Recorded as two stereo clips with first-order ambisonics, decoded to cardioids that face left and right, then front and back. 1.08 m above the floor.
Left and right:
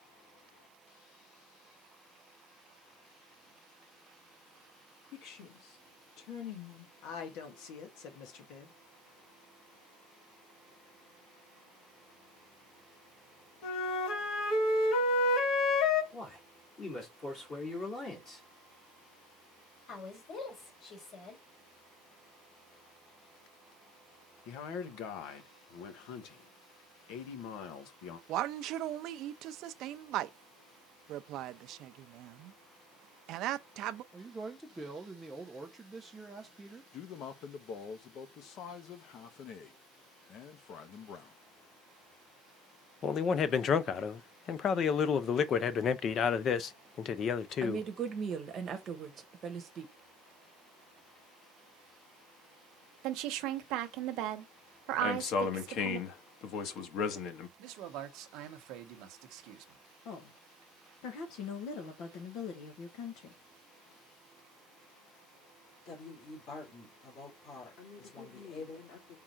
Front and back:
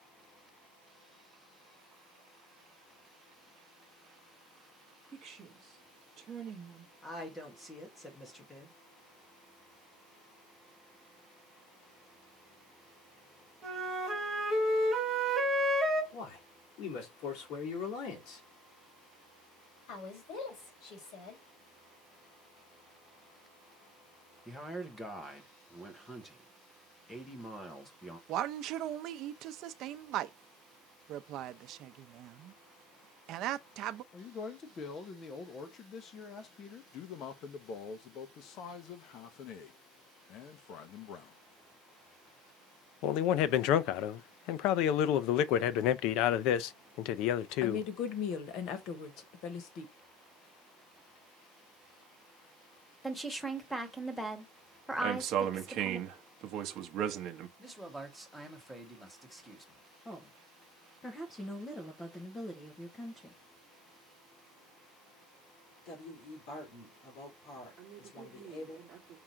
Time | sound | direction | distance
5.1 | a woman speaking | 105° left | 1.8 m
7.0 | a woman speaking | 80° left | 1.8 m
13.6 | a flute | 100° left | 2.5 m
16.1 | a man speaking | 30° left | 2.5 m
19.9 | a woman speaking | 45° left | 4.5 m
24.4 | a man speaking | 85° left | 1.3 m
28.3 | a woman speaking | 135° right | 0.5 m
34.1 | a man speaking | 15° right | 0.7 m
36.9 | a man speaking | 45° left | 1.1 m
43.0 | a man speaking | 30° left | 0.5 m
47.6 | a woman speaking | 30° right | 1.1 m
53.0 | a woman speaking | 85° right | 1.0 m
55.0 | a man speaking | 130° left | 1.0 m
57.6 | a man speaking | 90° right | 1.2 m
60.0 | a woman speaking | 75° left | 1.3 m
65.8 | a woman speaking | 35° left | 3.5 m
67.8 | a woman speaking | 120° left | 1.9 m